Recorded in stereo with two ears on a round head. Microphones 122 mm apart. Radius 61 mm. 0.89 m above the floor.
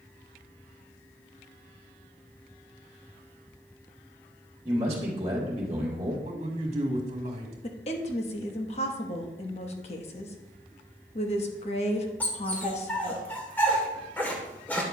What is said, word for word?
You must be glad to be going home. What will you do with the light? But intimacy is impossible in most cases with his grave, pompous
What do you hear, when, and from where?
4.6 s a man speaking: 25° right (ahead or behind), 2.5 m
6.2 s a man speaking: 50° right (ahead or behind), 1.6 m
7.6 s a woman speaking: 50° left (ahead or behind), 1.1 m
12.2 s a dog barking: 15° left (ahead or behind), 1.2 m